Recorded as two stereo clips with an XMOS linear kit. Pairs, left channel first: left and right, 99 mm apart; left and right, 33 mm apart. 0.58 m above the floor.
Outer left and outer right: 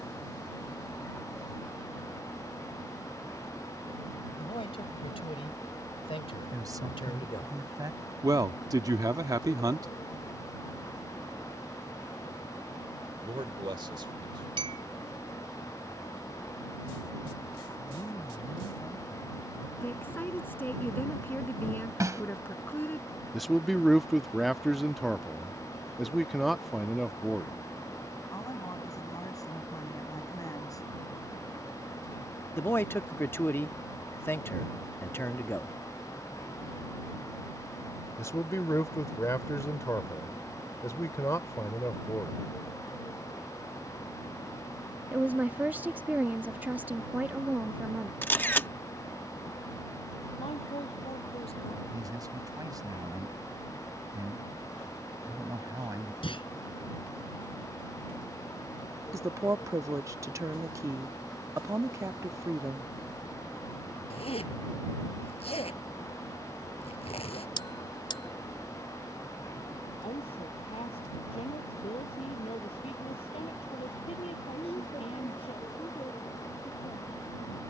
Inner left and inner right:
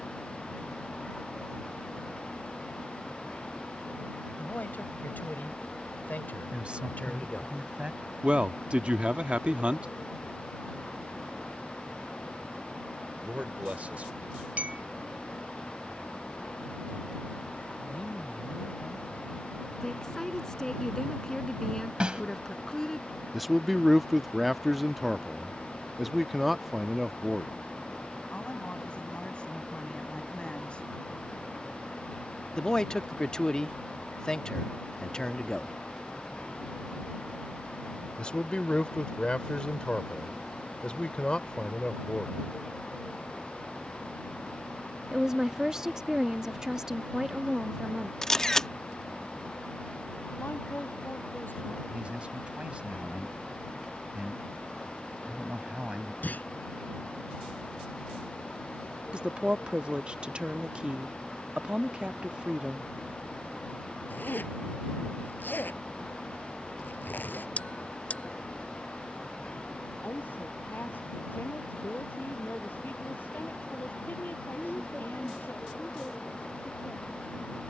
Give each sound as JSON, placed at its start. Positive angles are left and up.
{"t": 4.4, "sound": "a man speaking", "side_deg": 70}
{"t": 6.5, "sound": "a man speaking", "side_deg": -40}
{"t": 8.2, "sound": "a man speaking", "side_deg": -40}
{"t": 13.2, "sound": "a man speaking", "side_deg": -50}
{"t": 14.6, "sound": "a clink", "side_deg": -55}
{"t": 17.8, "sound": "a man speaking", "side_deg": 25}
{"t": 19.8, "sound": "a woman speaking", "side_deg": 20}
{"t": 22.0, "sound": "a snare drum", "side_deg": -35}
{"t": 23.3, "sound": "a man speaking", "side_deg": 0}
{"t": 28.3, "sound": "a woman speaking", "side_deg": 40}
{"t": 32.5, "sound": "a man speaking", "side_deg": 25}
{"t": 38.2, "sound": "a man speaking", "side_deg": 30}
{"t": 45.1, "sound": "a woman speaking", "side_deg": -20}
{"t": 48.2, "sound": "a camera shutter", "side_deg": 20}
{"t": 50.4, "sound": "a woman speaking", "side_deg": 80}
{"t": 51.9, "sound": "a man speaking", "side_deg": -40}
{"t": 56.2, "sound": "a clunk", "side_deg": 60}
{"t": 59.1, "sound": "a woman speaking", "side_deg": -35}
{"t": 64.1, "sound": "a zipper", "side_deg": 80}
{"t": 67.6, "sound": "a bell", "side_deg": 55}
{"t": 70.0, "sound": "a woman speaking", "side_deg": 75}
{"t": 74.5, "sound": "a woman speaking", "side_deg": 45}